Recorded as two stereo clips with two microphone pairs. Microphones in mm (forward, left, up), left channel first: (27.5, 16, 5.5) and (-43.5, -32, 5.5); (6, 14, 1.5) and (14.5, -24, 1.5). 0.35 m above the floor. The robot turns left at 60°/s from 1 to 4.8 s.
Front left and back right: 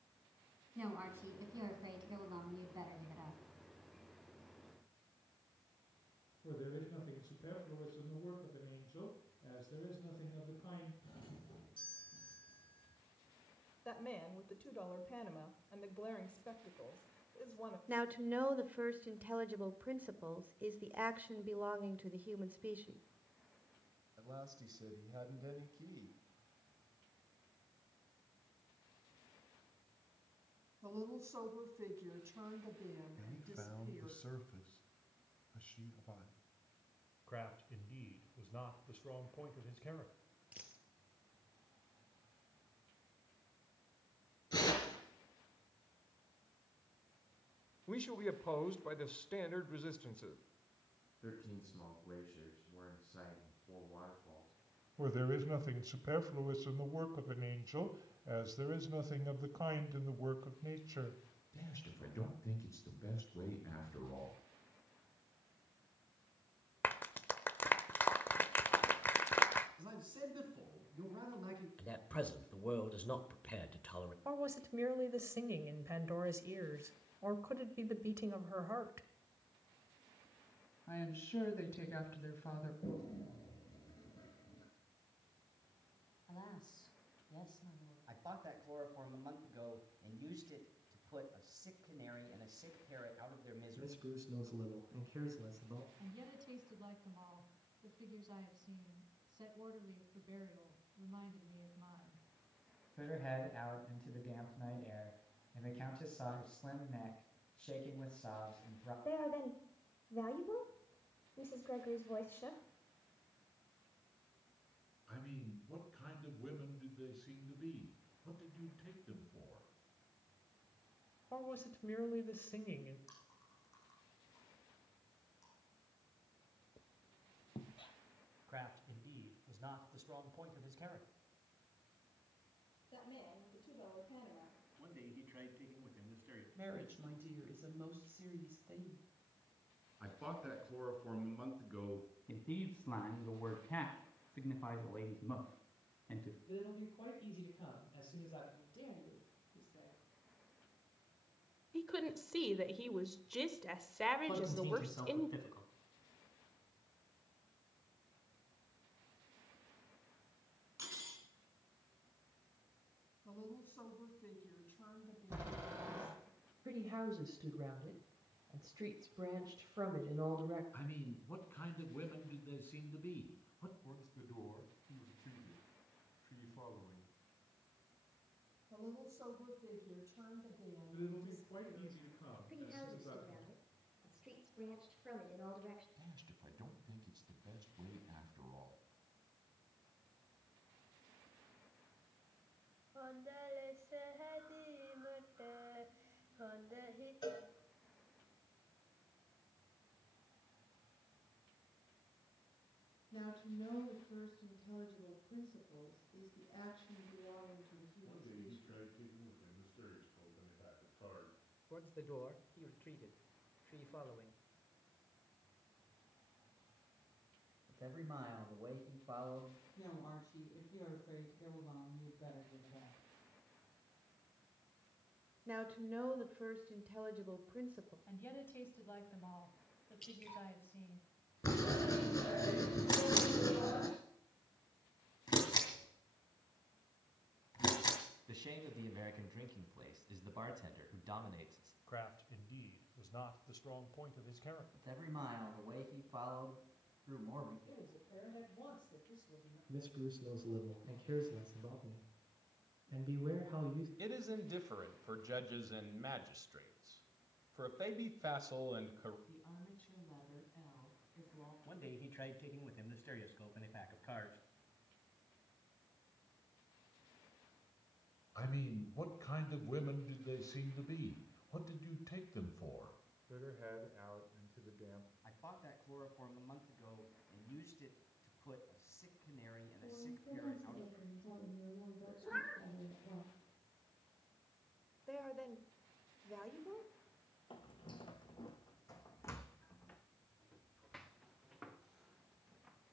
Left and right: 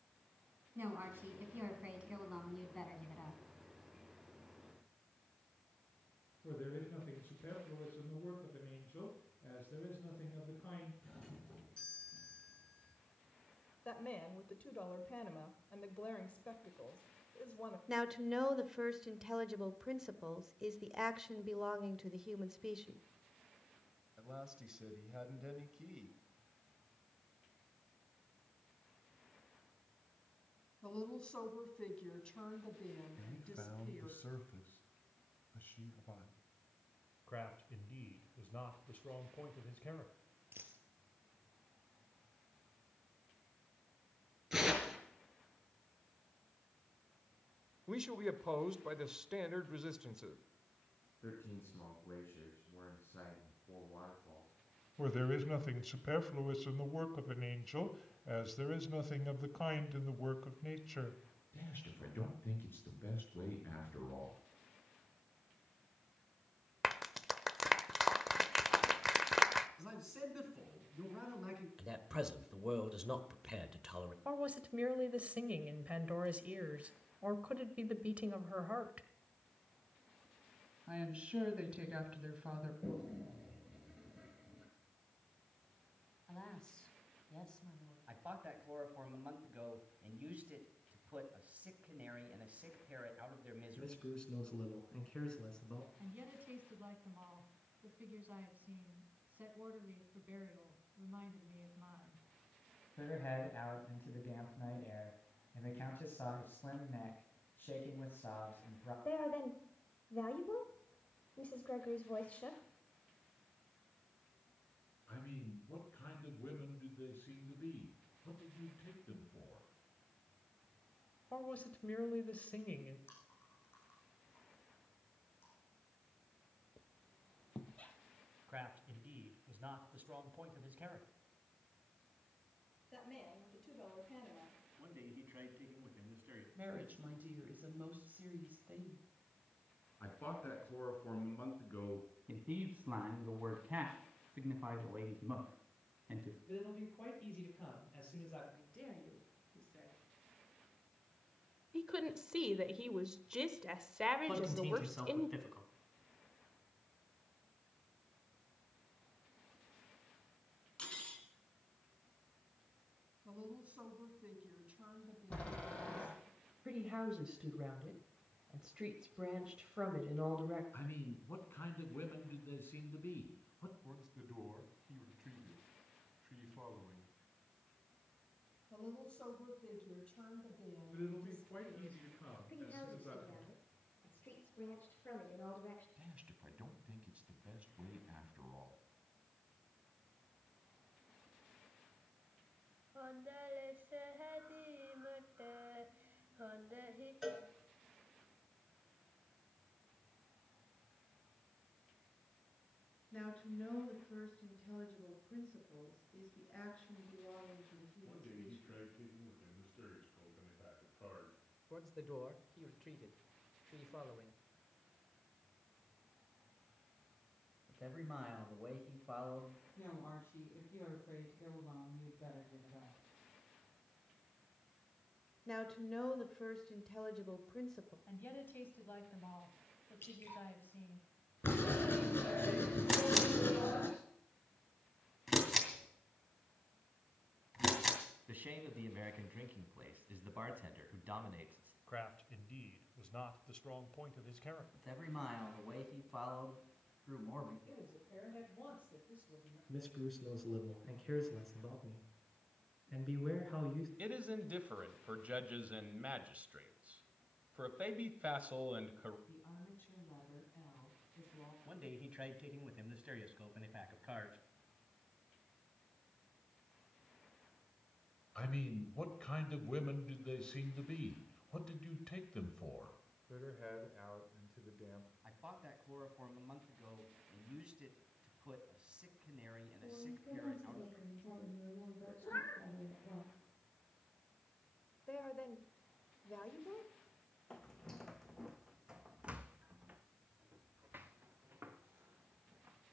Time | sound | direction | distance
0.8 | a woman speaking | 75° right | 3 m
6.4 | a man speaking | 70° left | 4.5 m
11.0 | a doorbell | 40° left | 7 m
13.8 | a woman speaking | 100° left | 1.1 m
17.9 | a woman speaking | 125° right | 0.8 m
24.2 | a man speaking | 145° right | 1.6 m
30.8 | a woman speaking | 160° left | 2.5 m
33.2 | a man speaking | 105° left | 1.9 m
37.3 | a man speaking | 100° left | 1.2 m
40.5 | a dropped coin | 75° right | 1.5 m
44.5 | tearing paper | straight ahead | 3 m
47.9 | a man speaking | 25° right | 0.9 m
51.2 | a man speaking | 100° left | 3.5 m
55.0 | a man speaking | 170° right | 1.3 m
61.5 | a man speaking | 85° left | 5.5 m
66.8 | a clap | straight ahead | 0.7 m
69.8 | a man speaking | 155° right | 4.5 m
71.8 | a man speaking | 25° right | 1.5 m
74.2 | a woman speaking | 110° right | 1.3 m
80.9 | a woman speaking | 20° right | 2 m
82.8 | a toilet flushing | 5° right | 4.5 m
86.3 | a woman speaking | 35° left | 2.5 m
88.1 | a man speaking | 120° right | 2.5 m
93.8 | a man speaking | 165° left | 4 m
96.0 | a woman speaking | 120° right | 2.5 m
103.0 | a man speaking | 110° left | 2.5 m
109.0 | a woman speaking | 80° left | 1.1 m
115.1 | a man speaking | 125° left | 5 m
121.3 | a woman speaking | 85° left | 1.4 m
123.1 | chewing | 85° left | 6.5 m
126.8 | a squeak | 45° left | 1.3 m
128.5 | a man speaking | 110° right | 2.5 m
132.9 | a woman speaking | 25° left | 8 m
134.8 | a man speaking | 85° right | 3 m
136.6 | a woman speaking | 90° right | 2 m
140.0 | a man speaking | 135° left | 4 m
142.3 | a man speaking | 25° right | 2.5 m
146.5 | a man speaking | 45° left | 8.5 m
148.5 | a woman speaking | 35° left | 4.5 m
151.7 | a woman speaking | 65° right | 0.9 m
154.3 | a man speaking | 10° left | 3 m
160.8 | cutlery clinking | 160° left | 2.5 m
163.2 | a woman speaking | 30° right | 3 m
165.3 | a door slam | 155° left | 7.5 m
166.7 | a woman speaking | 140° right | 1.7 m
170.7 | a man speaking | 95° left | 3 m
173.8 | a man speaking | 5° right | 3 m
178.7 | a woman speaking | 160° left | 8 m
180.9 | a man speaking | 50° left | 5.5 m
182.5 | a woman speaking | 135° left | 6 m
186.0 | a man speaking | 130° right | 2.5 m
192.9 | singing | 95° right | 1.3 m
197.2 | a cowbell | 5° left | 3 m
203.1 | a woman speaking | 40° left | 6 m
208.0 | a man speaking | 45° left | 9 m
211.7 | a man speaking | 25° left | 1.2 m
217.7 | a man speaking | 160° right | 2.0 m
219.8 | a woman speaking | 75° left | 7.5 m
225.5 | a woman speaking | 165° left | 1.2 m
228.1 | a woman speaking | 95° left | 2.5 m
230.0 | dripping | 115° left | 6.5 m
231.4 | writing | 85° left | 3.5 m
232.9 | a camera shutter | 10° left | 3 m
238.3 | a man speaking | 115° right | 2 m
241.9 | a man speaking | 45° left | 1.3 m
244.7 | a man speaking | 175° right | 3 m
247.7 | a woman speaking | 60° left | 9 m
249.7 | a man speaking | 175° right | 4.5 m
254.0 | a man speaking | 120° right | 1.5 m
259.3 | a woman speaking | 105° left | 3.5 m
261.6 | a man speaking | 25° right | 2 m
268.4 | a man speaking | 45° left | 2.0 m
273.3 | a man speaking | 150° right | 1.5 m
275.2 | a man speaking | 20° right | 2.5 m
279.8 | a woman speaking | 60° left | 6.5 m
282.2 | a cat meowing | 120° left | 1.0 m
285.1 | a woman speaking | 120° left | 1.2 m
287.5 | footsteps | 35° left | 1.2 m